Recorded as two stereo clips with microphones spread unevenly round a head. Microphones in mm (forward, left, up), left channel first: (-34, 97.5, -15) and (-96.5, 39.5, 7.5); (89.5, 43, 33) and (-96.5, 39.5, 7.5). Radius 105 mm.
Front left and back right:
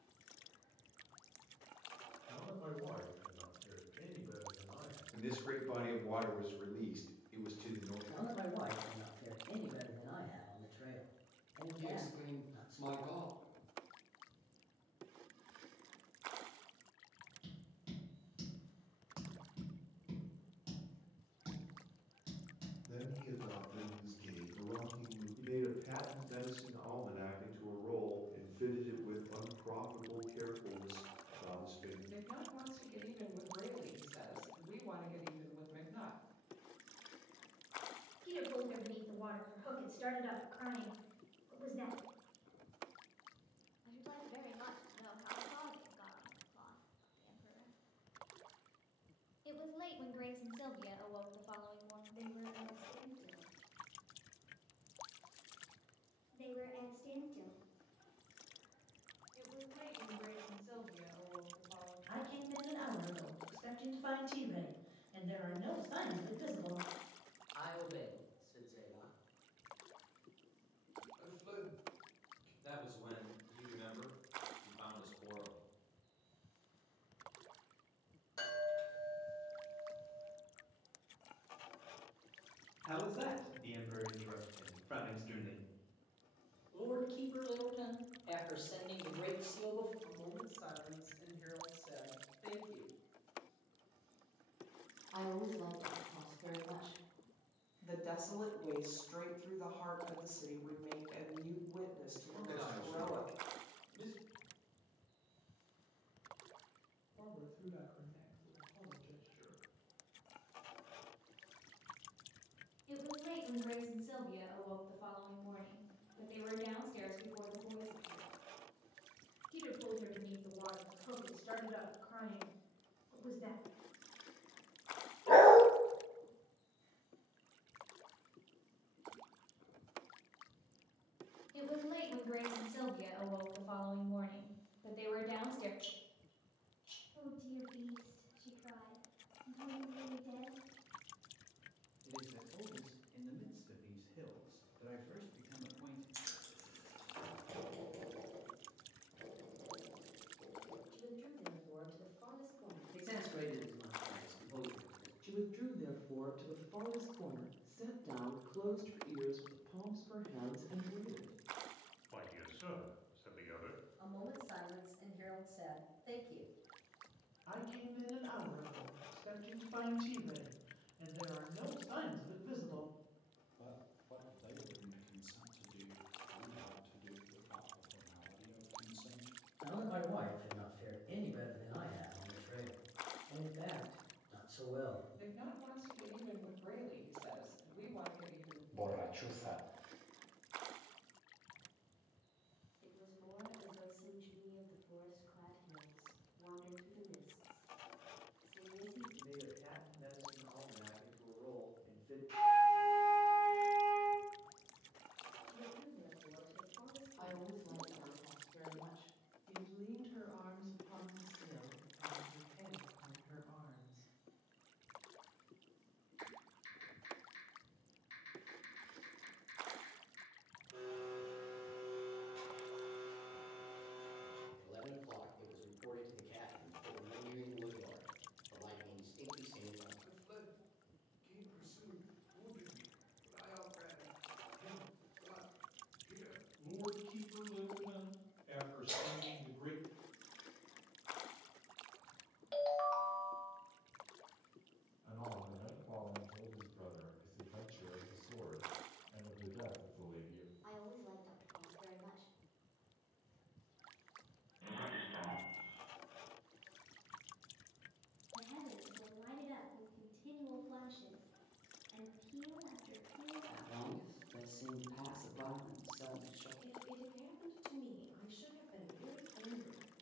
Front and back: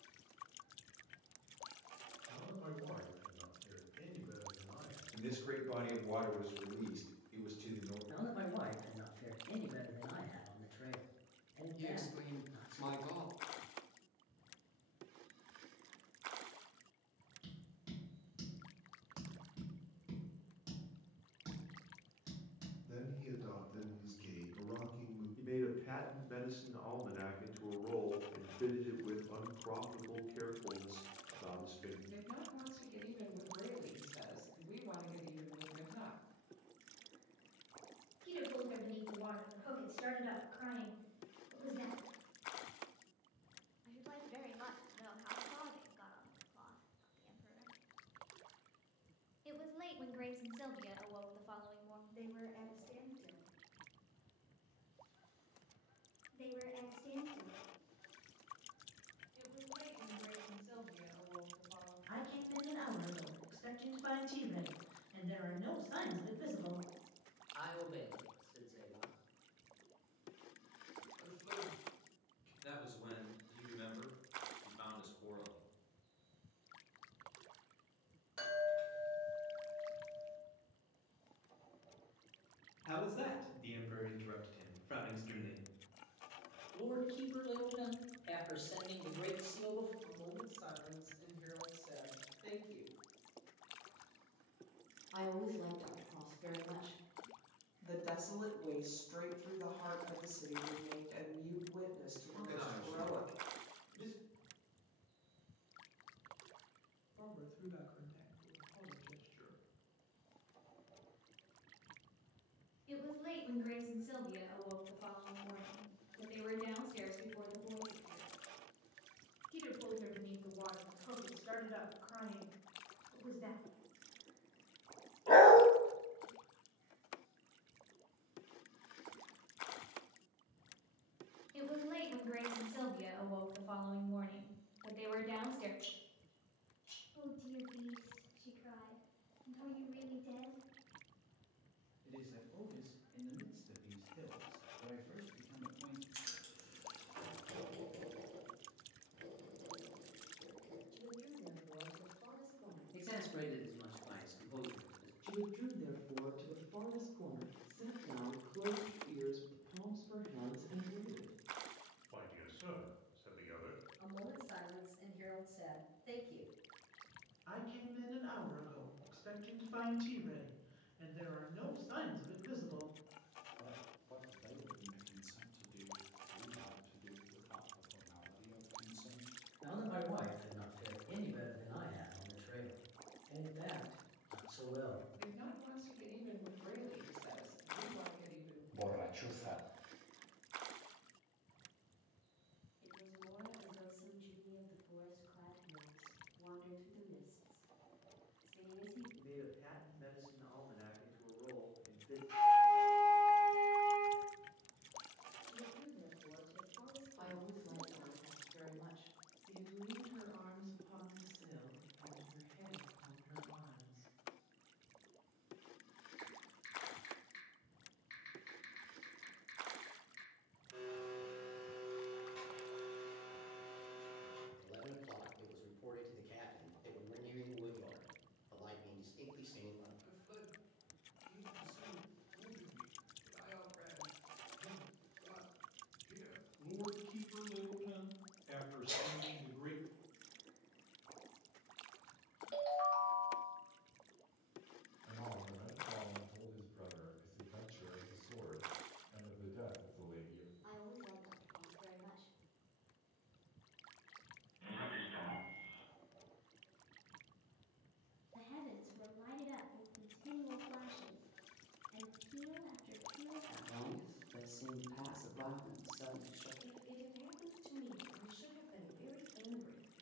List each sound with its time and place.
2.3 s a man speaking: 165° left, 1.2 m; by 5.0 s 80° left, 1.4 m
5.1 s a man speaking: 125° left, 1.2 m
8.1 s a man speaking: 35° left, 0.6 m
11.8 s a man speaking: 20° left, 0.6 m
17.4 s tapping: 105° right, 0.9 m
22.9 s a man speaking: 100° left, 1.0 m
25.4 s a man speaking: 85° right, 0.5 m
32.1 s a woman speaking: 140° left, 1.2 m
38.2 s a woman speaking: 140° left, 1.7 m
43.9 s a woman speaking: 90° left, 0.5 m
49.5 s a woman speaking: 90° left, 0.5 m
52.1 s a woman speaking: 85° left, 1.3 m
56.3 s a woman speaking: 50° left, 0.9 m
59.4 s a woman speaking: 150° left, 1.4 m
62.1 s a woman speaking: 145° right, 1.3 m
67.5 s a man speaking: 95° left, 1.1 m
71.2 s a man speaking: 160° right, 1.4 m
72.6 s a man speaking: 30° right, 0.6 m
78.4 s a chime: 90° left, 1.4 m
82.9 s a man speaking: 50° right, 0.6 m
86.7 s a man speaking: 65° left, 1.3 m
90.0 s a woman speaking: 110° left, 1.2 m
95.1 s a woman speaking: 120° right, 0.8 m
97.8 s a woman speaking: 115° left, 1.8 m
102.3 s a man speaking: 165° right, 1.2 m
107.2 s a woman speaking: 5° right, 0.7 m
112.9 s a woman speaking: 55° left, 1.4 m
119.5 s a woman speaking: 80° left, 1.0 m
125.3 s a dog barking: 50° left, 1.3 m
131.5 s a woman speaking: 95° left, 1.0 m
135.8 s a rattle: 75° left, 1.0 m
137.1 s a woman speaking: 65° right, 1.2 m
142.0 s a man speaking: 130° right, 1.2 m
146.1 s writing: 165° left, 0.9 m
150.9 s a woman speaking: 130° left, 1.7 m
152.9 s a man speaking: 65° right, 0.5 m
155.2 s a woman speaking: 135° left, 0.7 m
162.1 s a man speaking: 115° left, 0.9 m
164.0 s a woman speaking: 175° left, 1.5 m
167.5 s a woman speaking: 135° right, 1.1 m
173.6 s a man speaking: 70° left, 0.8 m
179.6 s a man speaking: 105° right, 1.0 m
185.2 s a woman speaking: 150° right, 1.7 m
188.7 s a man speaking: 145° left, 0.8 m
192.8 s a woman speaking: 65° left, 1.7 m
199.2 s a man speaking: 80° right, 0.8 m
202.3 s a flute: 135° right, 1.3 m
205.5 s a woman speaking: 75° right, 1.0 m
207.2 s a woman speaking: 90° left, 1.1 m
209.5 s a woman speaking: 125° left, 1.9 m
216.2 s typing on a keyboard: 15° left, 1.0 m
220.7 s a blender: 95° right, 0.7 m
224.6 s a man speaking: 70° left, 1.4 m
230.0 s a man speaking: 130° left, 1.6 m
236.6 s a man speaking: 135° right, 1.4 m
238.9 s a splash: 155° left, 1.0 m
242.5 s a ringtone: 135° left, 0.7 m
245.0 s a man speaking: 110° right, 1.2 m
250.6 s a woman speaking: 135° left, 1.3 m
254.6 s a man speaking: 175° left, 1.3 m
258.3 s a woman speaking: 150° right, 1.9 m
263.5 s a man speaking: 75° left, 0.7 m
266.6 s a woman speaking: 70° left, 1.5 m